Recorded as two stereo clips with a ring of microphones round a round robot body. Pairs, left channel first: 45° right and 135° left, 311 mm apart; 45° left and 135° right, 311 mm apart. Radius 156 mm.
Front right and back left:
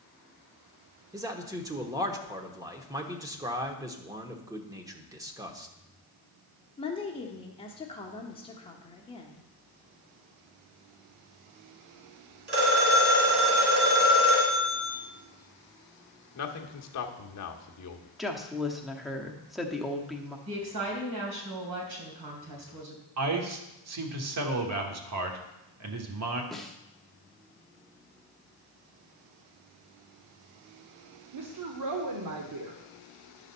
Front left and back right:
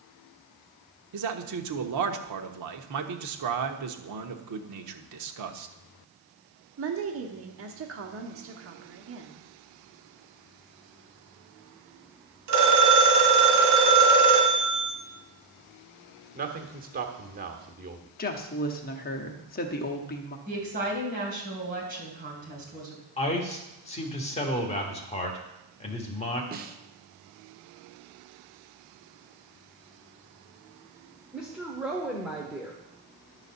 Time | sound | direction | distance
1.1 | a man speaking | 150° right | 1.0 m
6.8 | a woman speaking | 110° right | 1.1 m
12.5 | a phone ringing | 165° right | 3.5 m
16.4 | a man speaking | 75° right | 1.1 m
18.2 | a woman speaking | 45° left | 0.9 m
20.5 | a woman speaking | 165° left | 3 m
23.2 | a man speaking | 110° left | 1.4 m
26.5 | a snare drum | 135° right | 0.8 m
31.3 | a woman speaking | 140° left | 1.2 m